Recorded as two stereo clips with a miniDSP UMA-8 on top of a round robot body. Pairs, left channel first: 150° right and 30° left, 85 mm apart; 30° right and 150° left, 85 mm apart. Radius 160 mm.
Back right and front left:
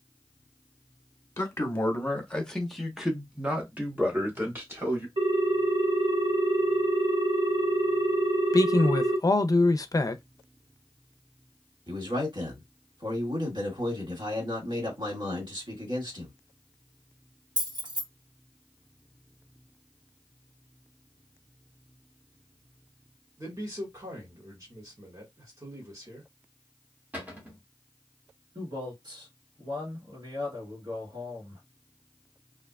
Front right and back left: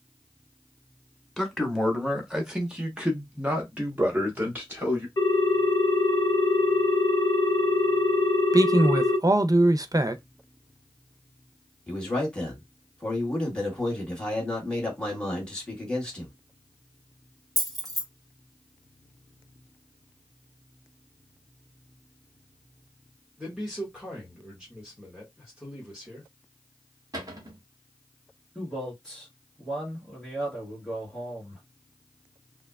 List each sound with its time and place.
1.4 s a man speaking: 110° right, 1.1 m; by 5.1 s 85° left, 1.6 m
5.2 s a ringtone: 20° left, 1.6 m
8.5 s a man speaking: straight behind, 0.5 m
11.9 s a man speaking: 50° left, 1.8 m
17.6 s keys jangling: 60° left, 1.2 m
23.4 s a man speaking: 70° left, 1.5 m
27.1 s a cupboard door: 100° left, 0.8 m
28.6 s a man speaking: 60° left, 1.5 m